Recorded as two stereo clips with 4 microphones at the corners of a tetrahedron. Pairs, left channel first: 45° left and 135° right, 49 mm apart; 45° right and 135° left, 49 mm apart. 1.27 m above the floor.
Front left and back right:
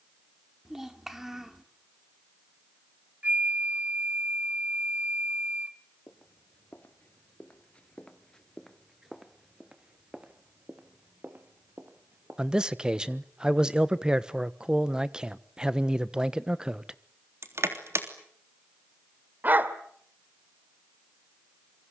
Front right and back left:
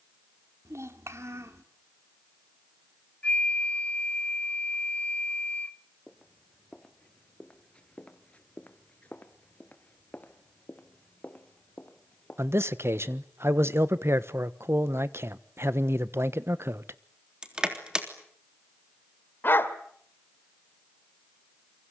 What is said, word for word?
Lecker. On this occasion, I was ill-prepared for a cool night camp, having neither blanket nor coat.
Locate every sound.
0.7 s a child speaking: 145° left, 1.8 m
3.2 s a flute: 95° right, 0.8 m
6.1 s footsteps: 30° left, 1.9 m; by 13.4 s 105° right, 3 m
12.4 s a man speaking: 155° left, 1.1 m
17.4 s crushing: 150° right, 3.5 m
19.4 s a dog barking: 85° right, 1.8 m